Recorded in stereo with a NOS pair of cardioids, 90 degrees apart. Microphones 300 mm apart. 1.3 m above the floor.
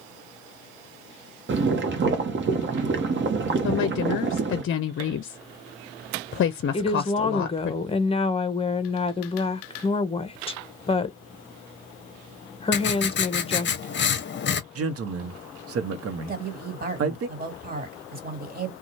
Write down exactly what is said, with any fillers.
On my dinners at Danny Reeves. Place must cost a lot. It is long ago, and now I wear neither black nor white, but her hands made a gesture. Gentlemen, said Montgomery. W E Barton, I think the boat park is one of the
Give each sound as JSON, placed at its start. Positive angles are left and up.
{"t": 1.5, "sound": "boiling", "azimuth_deg": -40, "distance_m": 1.1}
{"t": 3.6, "sound": "a woman speaking", "azimuth_deg": 45, "distance_m": 0.6}
{"t": 6.7, "sound": "a woman speaking", "azimuth_deg": 20, "distance_m": 0.9}
{"t": 12.7, "sound": "writing", "azimuth_deg": 40, "distance_m": 0.8}
{"t": 14.8, "sound": "a man speaking", "azimuth_deg": -55, "distance_m": 1.0}
{"t": 16.3, "sound": "a woman speaking", "azimuth_deg": -30, "distance_m": 2.0}